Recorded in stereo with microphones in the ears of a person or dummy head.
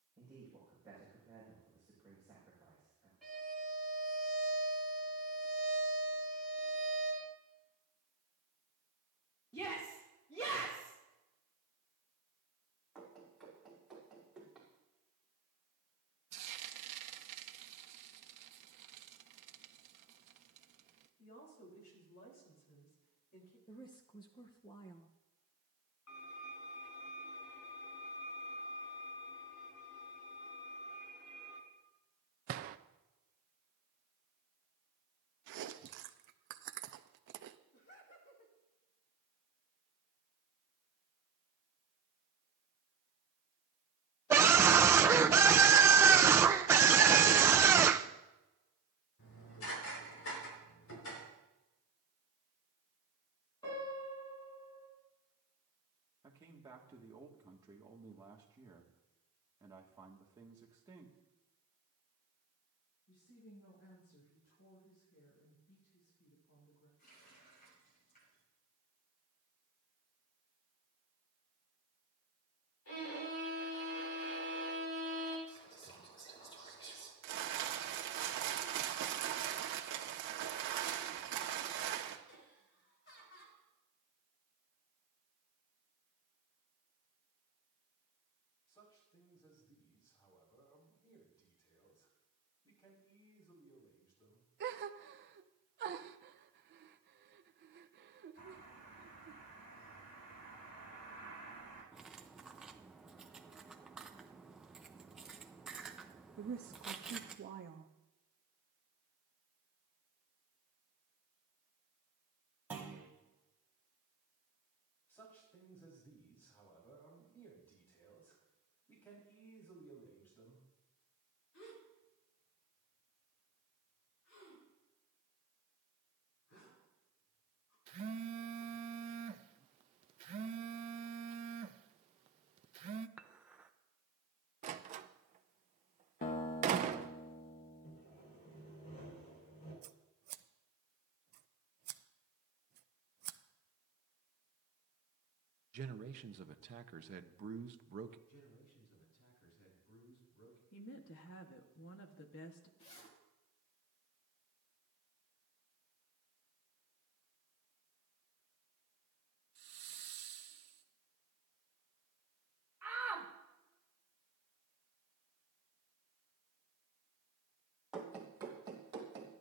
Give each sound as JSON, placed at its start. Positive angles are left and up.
{"t": 0.2, "sound": "a man speaking", "side_deg": -15, "distance_m": 6.0}
{"t": 3.2, "sound": "a violin", "side_deg": 0, "distance_m": 4.0}
{"t": 9.5, "sound": "a shout", "side_deg": 15, "distance_m": 2.5}
{"t": 12.9, "sound": "running footsteps", "side_deg": 5, "distance_m": 5.5}
{"t": 16.3, "sound": "frying", "side_deg": -40, "distance_m": 1.3}
{"t": 21.2, "sound": "a woman speaking", "side_deg": 50, "distance_m": 4.0}
{"t": 23.7, "sound": "a woman speaking", "side_deg": 25, "distance_m": 0.9}
{"t": 26.1, "sound": "a violin", "side_deg": 75, "distance_m": 4.0}
{"t": 32.5, "sound": "a gunshot", "side_deg": -50, "distance_m": 0.7}
{"t": 35.5, "sound": "chewing", "side_deg": -60, "distance_m": 0.8}
{"t": 37.7, "sound": "laughter", "side_deg": 50, "distance_m": 3.0}
{"t": 44.3, "sound": "a scream", "side_deg": -15, "distance_m": 0.7}
{"t": 49.2, "sound": "dishes clattering", "side_deg": 80, "distance_m": 5.0}
{"t": 53.6, "sound": "a piano", "side_deg": 20, "distance_m": 8.5}
{"t": 56.2, "sound": "a man speaking", "side_deg": -15, "distance_m": 2.0}
{"t": 63.1, "sound": "a woman speaking", "side_deg": 70, "distance_m": 7.5}
{"t": 67.0, "sound": "a running tap", "side_deg": 40, "distance_m": 8.5}
{"t": 72.8, "sound": "a violin", "side_deg": 85, "distance_m": 8.5}
{"t": 75.5, "sound": "whispering", "side_deg": 25, "distance_m": 4.0}
{"t": 77.2, "sound": "crumpling", "side_deg": -60, "distance_m": 1.6}
{"t": 82.3, "sound": "laughter", "side_deg": 70, "distance_m": 7.0}
{"t": 88.7, "sound": "a man speaking", "side_deg": 15, "distance_m": 5.5}
{"t": 94.6, "sound": "a gasp", "side_deg": -50, "distance_m": 0.8}
{"t": 98.4, "sound": "a bird", "side_deg": 50, "distance_m": 7.5}
{"t": 101.9, "sound": "cutlery clinking", "side_deg": -5, "distance_m": 0.8}
{"t": 106.4, "sound": "a woman speaking", "side_deg": -45, "distance_m": 1.0}
{"t": 112.7, "sound": "a clunk", "side_deg": -10, "distance_m": 3.5}
{"t": 115.1, "sound": "a man speaking", "side_deg": 10, "distance_m": 5.0}
{"t": 121.5, "sound": "a gasp", "side_deg": 65, "distance_m": 7.5}
{"t": 127.9, "sound": "a phone buzzing", "side_deg": -30, "distance_m": 0.6}
{"t": 133.2, "sound": "dishes clattering", "side_deg": -10, "distance_m": 0.7}
{"t": 134.6, "sound": "a door slam", "side_deg": -35, "distance_m": 0.8}
{"t": 136.2, "sound": "a guitar", "side_deg": 45, "distance_m": 1.1}
{"t": 137.8, "sound": "sawing", "side_deg": 45, "distance_m": 5.5}
{"t": 139.8, "sound": "scissors", "side_deg": -50, "distance_m": 0.6}
{"t": 145.7, "sound": "a man speaking", "side_deg": -40, "distance_m": 1.0}
{"t": 148.3, "sound": "a man speaking", "side_deg": 65, "distance_m": 5.0}
{"t": 150.7, "sound": "a woman speaking", "side_deg": 60, "distance_m": 1.5}
{"t": 152.8, "sound": "a zipper", "side_deg": 35, "distance_m": 2.5}
{"t": 159.6, "sound": "a hiss", "side_deg": -35, "distance_m": 1.6}
{"t": 162.8, "sound": "a shout", "side_deg": -10, "distance_m": 1.8}
{"t": 167.9, "sound": "running footsteps", "side_deg": -5, "distance_m": 2.5}